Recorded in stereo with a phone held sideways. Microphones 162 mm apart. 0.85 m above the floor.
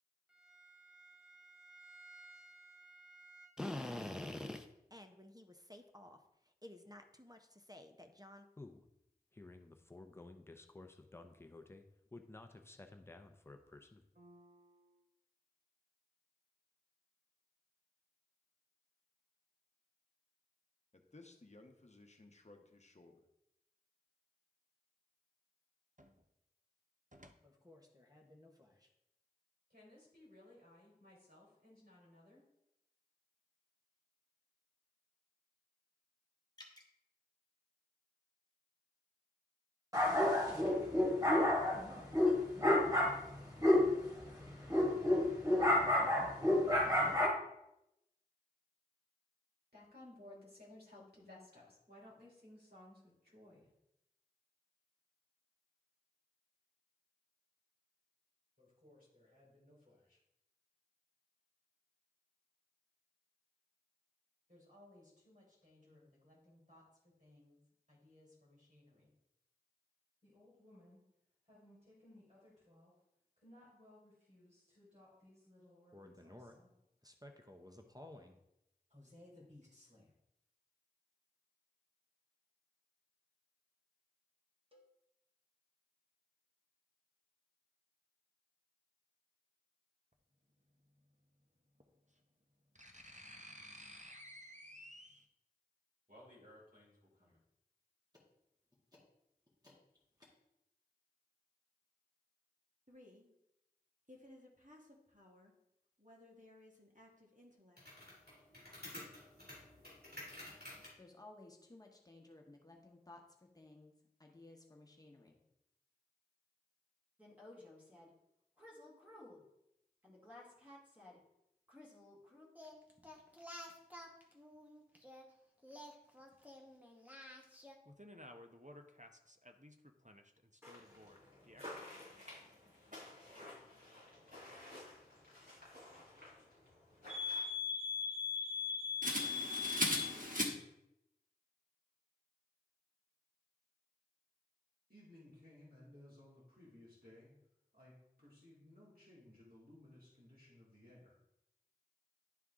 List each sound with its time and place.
0.3 s a violin: 5° right (ahead or behind), 0.9 m
3.6 s a drill: 5° right (ahead or behind), 0.5 m
4.9 s a woman speaking: 25° right (ahead or behind), 0.6 m
8.6 s a man speaking: 15° left (ahead or behind), 0.5 m
14.2 s a piano: 60° right (ahead or behind), 1.0 m
20.9 s a man speaking: 45° left (ahead or behind), 0.8 m
26.0 s a cupboard door: 55° right (ahead or behind), 0.5 m
27.4 s a man speaking: 25° right (ahead or behind), 1.0 m
29.7 s a woman speaking: 75° right (ahead or behind), 3 m
36.6 s dripping: 25° left (ahead or behind), 1.0 m
39.9 s a dog barking: 20° right (ahead or behind), 1.5 m
49.7 s a woman speaking: 80° right, 3 m
51.9 s a woman speaking: 75° right (ahead or behind), 3 m
58.6 s a man speaking: 65° right (ahead or behind), 4 m
64.5 s a woman speaking: 55° right (ahead or behind), 3.5 m
70.2 s a woman speaking: 40° right (ahead or behind), 3 m
75.9 s a man speaking: 25° right (ahead or behind), 0.6 m
78.9 s a man speaking: 50° right (ahead or behind), 3 m
84.7 s a cowbell: 35° right (ahead or behind), 0.8 m
90.1 s writing: 50° right (ahead or behind), 0.7 m
96.1 s a man speaking: 60° right (ahead or behind), 3 m
98.1 s ticking: 25° right (ahead or behind), 1.8 m
102.9 s a woman speaking: 55° right (ahead or behind), 1.4 m
107.8 s typing on a keyboard: 80° right, 3 m
111.0 s a woman speaking: 25° left (ahead or behind), 1.0 m
117.2 s a woman speaking: 10° right (ahead or behind), 1.8 m
122.5 s singing: 10° right (ahead or behind), 0.9 m
127.8 s a man speaking: 50° right (ahead or behind), 0.6 m
130.6 s footsteps: 15° right (ahead or behind), 2.5 m; by 137.5 s 80° right, 8 m
137.1 s a fire alarm: 5° right (ahead or behind), 2 m
139.0 s a bird: 60° right (ahead or behind), 1.2 m
144.9 s a man speaking: 70° right (ahead or behind), 2 m